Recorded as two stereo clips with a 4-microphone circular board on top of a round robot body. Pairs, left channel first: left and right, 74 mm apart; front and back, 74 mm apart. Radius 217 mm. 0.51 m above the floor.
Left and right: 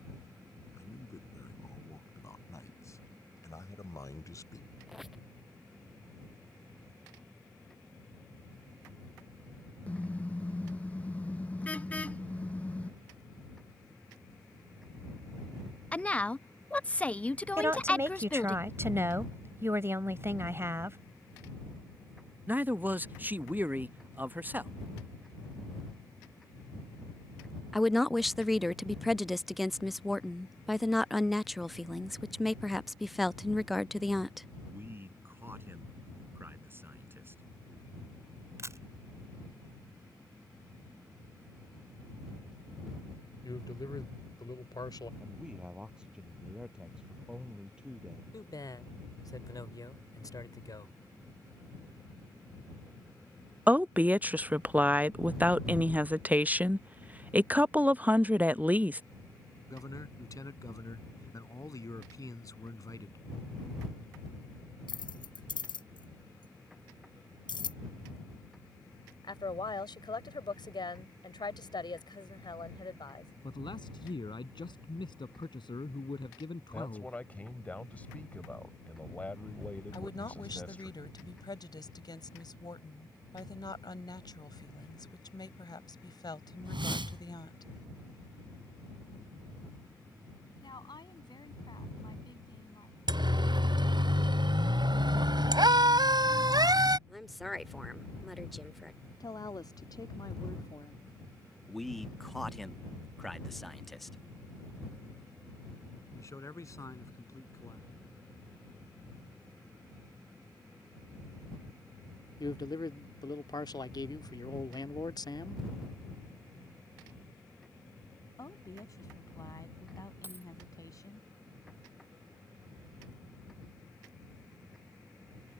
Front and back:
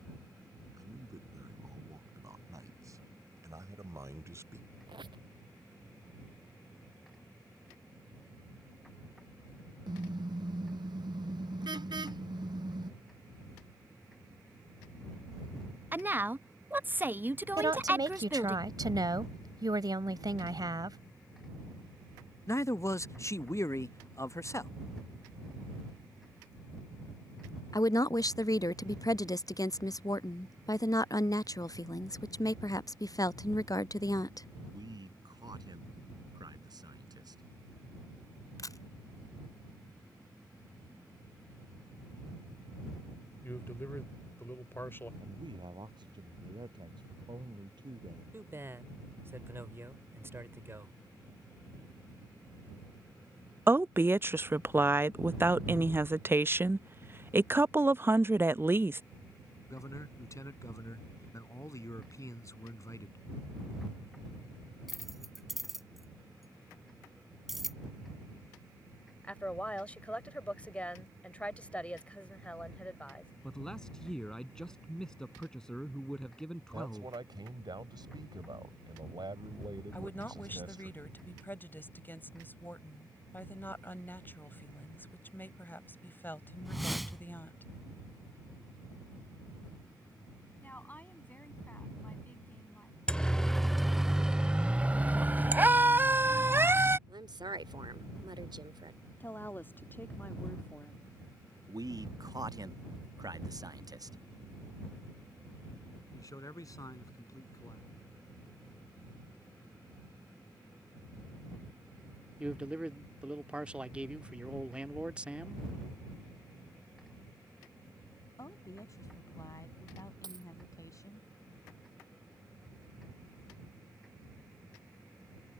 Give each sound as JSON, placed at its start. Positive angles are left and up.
{"t": 0.7, "sound": "a man speaking", "azimuth_deg": 140}
{"t": 4.9, "sound": "a squeak", "azimuth_deg": 180}
{"t": 9.9, "sound": "a car horn", "azimuth_deg": 160}
{"t": 15.9, "sound": "a woman speaking", "azimuth_deg": 145}
{"t": 17.6, "sound": "a woman speaking", "azimuth_deg": -150}
{"t": 22.5, "sound": "a man speaking", "azimuth_deg": -35}
{"t": 27.7, "sound": "a woman speaking", "azimuth_deg": -5}
{"t": 34.7, "sound": "a man speaking", "azimuth_deg": -150}
{"t": 38.6, "sound": "a camera shutter", "azimuth_deg": -40}
{"t": 43.4, "sound": "a man speaking", "azimuth_deg": 60}
{"t": 45.2, "sound": "a man speaking", "azimuth_deg": -170}
{"t": 48.3, "sound": "a man speaking", "azimuth_deg": 125}
{"t": 53.7, "sound": "a woman speaking", "azimuth_deg": -145}
{"t": 59.7, "sound": "a man speaking", "azimuth_deg": 45}
{"t": 64.9, "sound": "keys jangling", "azimuth_deg": 90}
{"t": 69.2, "sound": "a woman speaking", "azimuth_deg": 75}
{"t": 73.4, "sound": "a man speaking", "azimuth_deg": 80}
{"t": 76.7, "sound": "a man speaking", "azimuth_deg": 160}
{"t": 79.9, "sound": "a woman speaking", "azimuth_deg": 65}
{"t": 86.7, "sound": "a whoosh", "azimuth_deg": -90}
{"t": 90.6, "sound": "a woman speaking", "azimuth_deg": 70}
{"t": 93.1, "sound": "a siren", "azimuth_deg": -80}
{"t": 97.1, "sound": "a woman speaking", "azimuth_deg": 180}
{"t": 99.2, "sound": "a woman speaking", "azimuth_deg": 60}
{"t": 101.7, "sound": "a man speaking", "azimuth_deg": 175}
{"t": 106.1, "sound": "a man speaking", "azimuth_deg": 40}
{"t": 112.4, "sound": "a man speaking", "azimuth_deg": 105}
{"t": 118.4, "sound": "a woman speaking", "azimuth_deg": 45}
{"t": 120.2, "sound": "a dropped coin", "azimuth_deg": -155}